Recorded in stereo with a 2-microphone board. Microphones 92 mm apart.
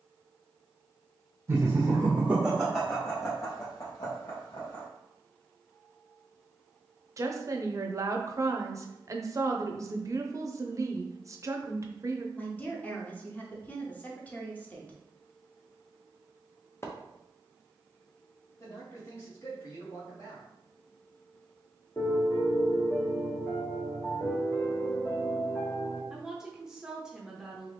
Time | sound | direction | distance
1.5 | laughter | 35° right (ahead or behind) | 1.1 m
7.2 | a woman speaking | 35° right (ahead or behind) | 0.5 m
12.3 | a woman speaking | 15° left (ahead or behind) | 0.9 m
16.8 | a splash | 30° left (ahead or behind) | 0.6 m
18.6 | a man speaking | 45° left (ahead or behind) | 1.8 m
22.0 | a piano | 25° left (ahead or behind) | 1.0 m
26.1 | a woman speaking | 5° right (ahead or behind) | 0.6 m